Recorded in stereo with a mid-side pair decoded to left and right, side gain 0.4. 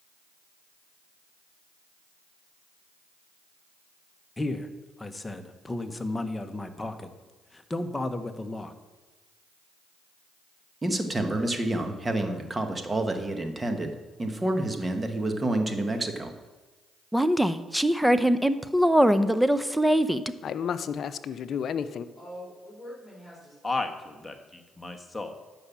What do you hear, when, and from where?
4.4 s a man speaking: 20° left, 1.2 m
10.8 s a man speaking: 25° right, 1.6 m
17.1 s a woman speaking: 5° right, 0.7 m
20.4 s a man speaking: 60° left, 0.6 m
22.1 s a woman speaking: 15° left, 4 m
23.6 s a man speaking: 15° left, 1.5 m